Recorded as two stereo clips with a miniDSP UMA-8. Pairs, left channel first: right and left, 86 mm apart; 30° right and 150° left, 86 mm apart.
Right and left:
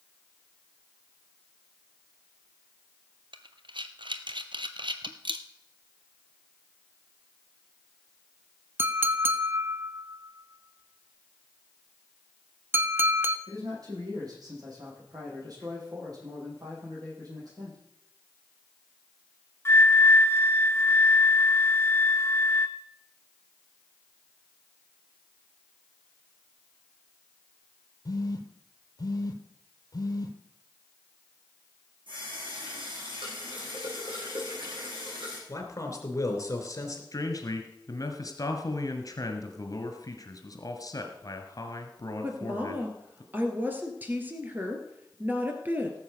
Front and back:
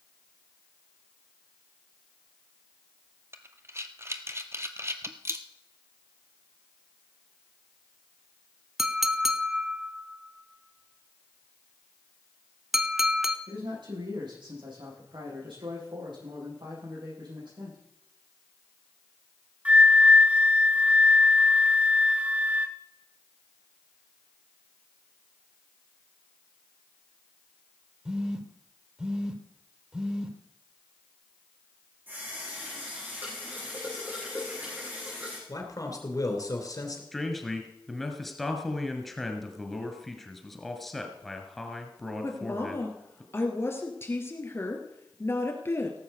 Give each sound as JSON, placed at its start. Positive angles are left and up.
{"t": 3.3, "sound": "breathing", "azimuth_deg": 95, "distance_m": 0.9}
{"t": 8.8, "sound": "a clink", "azimuth_deg": 65, "distance_m": 0.8}
{"t": 13.5, "sound": "a man speaking", "azimuth_deg": 130, "distance_m": 7.0}
{"t": 19.6, "sound": "a flute", "azimuth_deg": -140, "distance_m": 1.0}
{"t": 28.1, "sound": "a phone buzzing", "azimuth_deg": -130, "distance_m": 1.4}
{"t": 32.1, "sound": "a running tap", "azimuth_deg": 85, "distance_m": 5.0}
{"t": 35.5, "sound": "a man speaking", "azimuth_deg": -55, "distance_m": 2.5}
{"t": 37.1, "sound": "a man speaking", "azimuth_deg": -115, "distance_m": 1.7}
{"t": 42.2, "sound": "a woman speaking", "azimuth_deg": 25, "distance_m": 2.5}